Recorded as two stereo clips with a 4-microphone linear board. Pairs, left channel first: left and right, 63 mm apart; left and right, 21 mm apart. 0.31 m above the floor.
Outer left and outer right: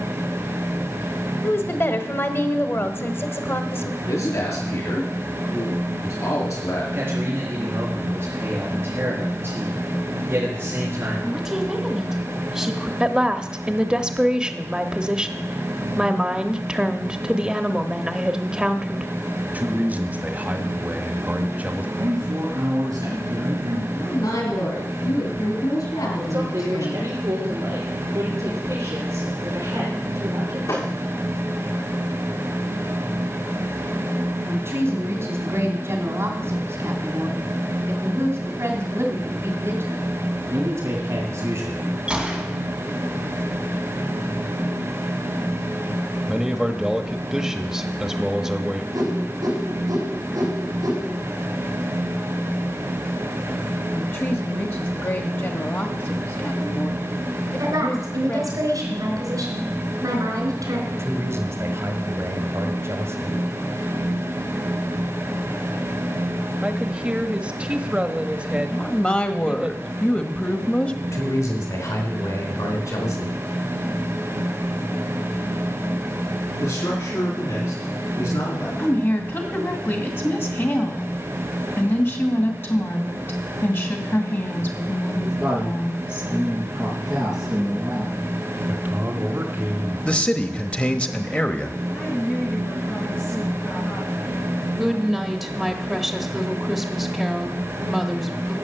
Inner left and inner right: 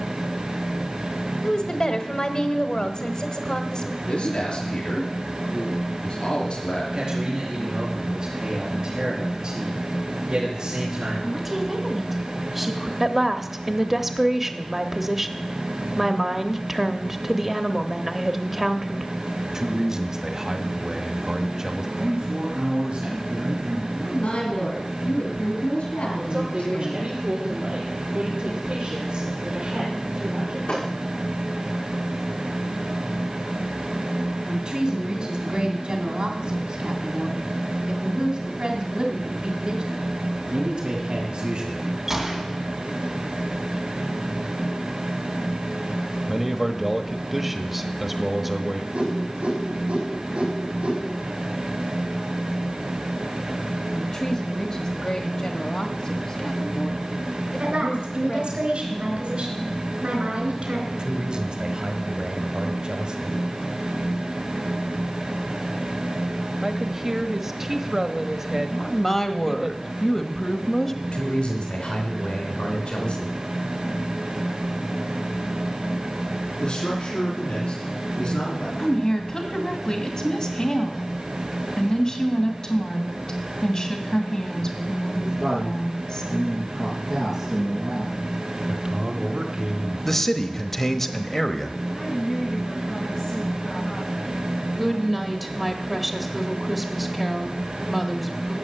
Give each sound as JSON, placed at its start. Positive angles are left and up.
{"t": 1.4, "sound": "a woman speaking", "side_deg": 40, "distance_m": 1.3}
{"t": 4.0, "sound": "a man speaking", "side_deg": 60, "distance_m": 5.0}
{"t": 6.9, "sound": "a man speaking", "side_deg": -35, "distance_m": 5.5}
{"t": 11.2, "sound": "a woman speaking", "side_deg": -5, "distance_m": 2.5}
{"t": 13.0, "sound": "a woman speaking", "side_deg": -15, "distance_m": 0.9}
{"t": 19.4, "sound": "a man speaking", "side_deg": -25, "distance_m": 1.6}
{"t": 22.0, "sound": "a man speaking", "side_deg": -70, "distance_m": 6.0}
{"t": 23.9, "sound": "a woman speaking", "side_deg": 80, "distance_m": 4.5}
{"t": 26.3, "sound": "a woman speaking", "side_deg": -55, "distance_m": 6.5}
{"t": 30.7, "sound": "a thud", "side_deg": 70, "distance_m": 8.0}
{"t": 34.5, "sound": "a woman speaking", "side_deg": -45, "distance_m": 3.0}
{"t": 40.5, "sound": "a man speaking", "side_deg": -45, "distance_m": 5.5}
{"t": 42.1, "sound": "a gunshot", "side_deg": -15, "distance_m": 2.0}
{"t": 46.3, "sound": "a man speaking", "side_deg": -5, "distance_m": 1.3}
{"t": 48.9, "sound": "a whoosh", "side_deg": -75, "distance_m": 6.5}
{"t": 53.9, "sound": "a woman speaking", "side_deg": 40, "distance_m": 1.2}
{"t": 57.6, "sound": "a woman speaking", "side_deg": -65, "distance_m": 4.0}
{"t": 60.9, "sound": "a man speaking", "side_deg": -45, "distance_m": 1.6}
{"t": 66.6, "sound": "a woman speaking", "side_deg": -20, "distance_m": 1.1}
{"t": 68.7, "sound": "a woman speaking", "side_deg": 20, "distance_m": 1.2}
{"t": 71.0, "sound": "a man speaking", "side_deg": 65, "distance_m": 3.5}
{"t": 76.6, "sound": "a man speaking", "side_deg": 60, "distance_m": 4.0}
{"t": 78.8, "sound": "a woman speaking", "side_deg": 40, "distance_m": 2.5}
{"t": 85.2, "sound": "a woman speaking", "side_deg": -5, "distance_m": 4.5}
{"t": 88.7, "sound": "a man speaking", "side_deg": -35, "distance_m": 1.7}
{"t": 90.0, "sound": "a man speaking", "side_deg": 20, "distance_m": 1.0}
{"t": 91.9, "sound": "a woman speaking", "side_deg": 25, "distance_m": 4.5}
{"t": 94.8, "sound": "a woman speaking", "side_deg": 0, "distance_m": 1.4}